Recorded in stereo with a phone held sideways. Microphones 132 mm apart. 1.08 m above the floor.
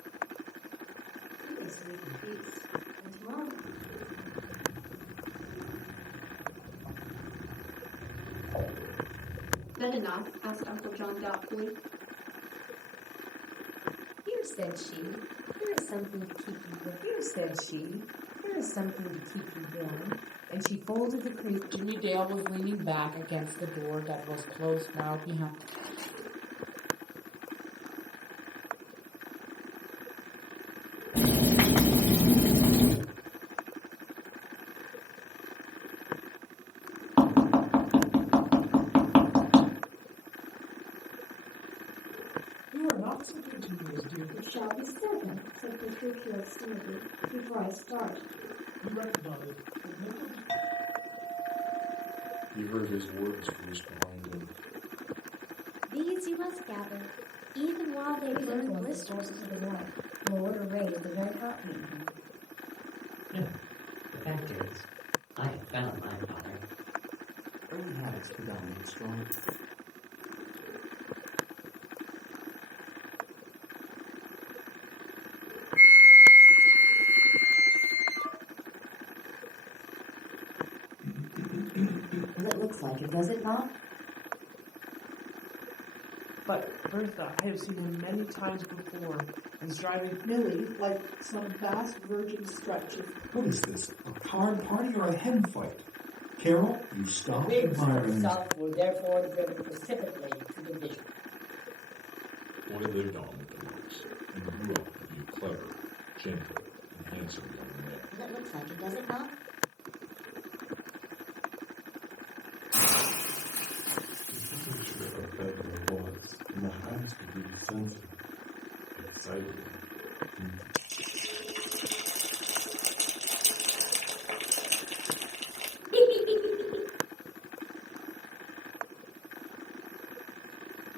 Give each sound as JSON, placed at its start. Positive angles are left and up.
{"t": 1.4, "sound": "a woman speaking", "side_deg": 25, "distance_m": 2.0}
{"t": 3.6, "sound": "breathing", "side_deg": 50, "distance_m": 2.5}
{"t": 9.8, "sound": "a woman speaking", "side_deg": 5, "distance_m": 1.9}
{"t": 14.3, "sound": "a woman speaking", "side_deg": 5, "distance_m": 0.9}
{"t": 17.0, "sound": "a woman speaking", "side_deg": 25, "distance_m": 0.5}
{"t": 21.7, "sound": "a woman speaking", "side_deg": -40, "distance_m": 0.6}
{"t": 25.6, "sound": "a pop", "side_deg": 30, "distance_m": 1.5}
{"t": 31.1, "sound": "writing", "side_deg": 20, "distance_m": 2.5}
{"t": 37.2, "sound": "tapping", "side_deg": -10, "distance_m": 0.7}
{"t": 42.7, "sound": "a woman speaking", "side_deg": 40, "distance_m": 1.2}
{"t": 44.3, "sound": "a woman speaking", "side_deg": 50, "distance_m": 1.4}
{"t": 48.8, "sound": "a man speaking", "side_deg": 55, "distance_m": 1.8}
{"t": 50.5, "sound": "a clink", "side_deg": 55, "distance_m": 0.6}
{"t": 52.5, "sound": "a man speaking", "side_deg": 40, "distance_m": 0.6}
{"t": 55.9, "sound": "a woman speaking", "side_deg": -5, "distance_m": 0.5}
{"t": 58.3, "sound": "a woman speaking", "side_deg": 35, "distance_m": 1.4}
{"t": 63.3, "sound": "a man speaking", "side_deg": 50, "distance_m": 1.3}
{"t": 67.7, "sound": "a man speaking", "side_deg": -25, "distance_m": 0.7}
{"t": 69.3, "sound": "a dropped coin", "side_deg": -20, "distance_m": 1.1}
{"t": 75.8, "sound": "a flute", "side_deg": -15, "distance_m": 1.2}
{"t": 81.0, "sound": "a cough", "side_deg": 60, "distance_m": 0.5}
{"t": 82.4, "sound": "a woman speaking", "side_deg": 20, "distance_m": 0.8}
{"t": 86.5, "sound": "a woman speaking", "side_deg": 30, "distance_m": 0.5}
{"t": 90.2, "sound": "a woman speaking", "side_deg": 50, "distance_m": 1.3}
{"t": 93.3, "sound": "a man speaking", "side_deg": 70, "distance_m": 1.0}
{"t": 97.3, "sound": "a man speaking", "side_deg": 5, "distance_m": 1.3}
{"t": 102.7, "sound": "a man speaking", "side_deg": -40, "distance_m": 0.6}
{"t": 108.1, "sound": "a woman speaking", "side_deg": -5, "distance_m": 0.7}
{"t": 112.7, "sound": "a hiss", "side_deg": 35, "distance_m": 1.8}
{"t": 114.3, "sound": "a man speaking", "side_deg": 10, "distance_m": 1.1}
{"t": 120.7, "sound": "frying", "side_deg": -60, "distance_m": 0.6}
{"t": 125.9, "sound": "a giggle", "side_deg": 10, "distance_m": 2.0}